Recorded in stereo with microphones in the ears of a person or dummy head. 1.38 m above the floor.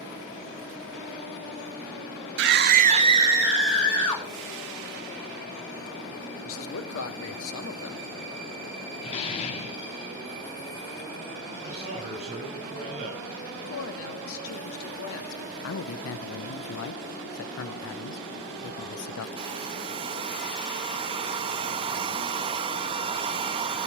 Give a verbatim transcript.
Missus Woodcock made some of them. I saw her, sir. Where are they? Florida exchanged a glance. I'm a big fan of the Mike, said Colonel Adams, looking at his cigar.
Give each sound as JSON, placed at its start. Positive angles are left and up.
{"t": 2.4, "sound": "a scream", "side_deg": -60, "distance_m": 1.3}
{"t": 6.5, "sound": "a man speaking", "side_deg": 75, "distance_m": 2.5}
{"t": 9.0, "sound": "a door slam", "side_deg": 35, "distance_m": 2.0}
{"t": 11.6, "sound": "a man speaking", "side_deg": -40, "distance_m": 7.5}
{"t": 13.6, "sound": "a woman speaking", "side_deg": 80, "distance_m": 2.0}
{"t": 15.6, "sound": "a man speaking", "side_deg": 70, "distance_m": 0.8}
{"t": 19.4, "sound": "a hair dryer", "side_deg": -25, "distance_m": 0.8}